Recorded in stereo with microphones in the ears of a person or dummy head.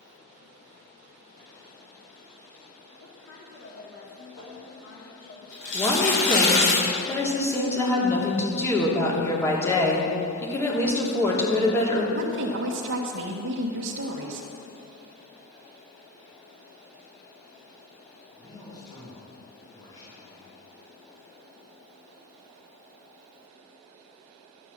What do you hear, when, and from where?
3.0 s a woman speaking: 80° left, 3 m
4.4 s crumpling: 85° left, 6 m
5.7 s a woman speaking: 15° left (ahead or behind), 2.5 m
12.1 s a woman speaking: 65° right (ahead or behind), 1.3 m
18.3 s a man speaking: 20° left (ahead or behind), 3.5 m